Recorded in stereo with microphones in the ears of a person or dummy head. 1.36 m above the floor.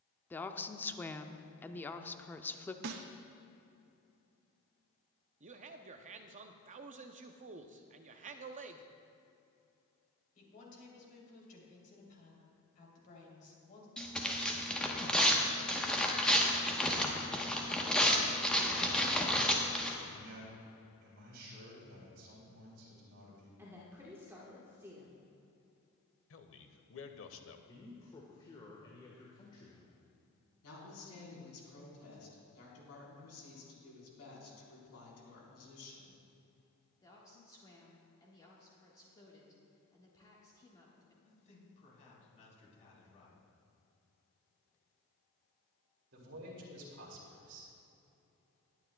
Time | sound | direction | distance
0.3 | a woman speaking | 10° left (ahead or behind) | 0.5 m
2.8 | a snare drum | 50° right (ahead or behind) | 0.6 m
5.4 | a man speaking | 45° right (ahead or behind) | 0.6 m
10.3 | a woman speaking | 50° left (ahead or behind) | 3 m
14.0 | tearing paper | 5° left (ahead or behind) | 1.0 m
20.1 | a man speaking | 55° right (ahead or behind) | 3.5 m
23.6 | a woman speaking | 15° right (ahead or behind) | 1.3 m
26.3 | a man speaking | 65° left (ahead or behind) | 1.0 m
27.7 | a man speaking | 20° left (ahead or behind) | 1.3 m
30.6 | a woman speaking | 85° left | 4 m
37.0 | a woman speaking | 25° left (ahead or behind) | 1.4 m
41.2 | a man speaking | 40° left (ahead or behind) | 3.5 m
46.1 | a man speaking | 70° right (ahead or behind) | 2.5 m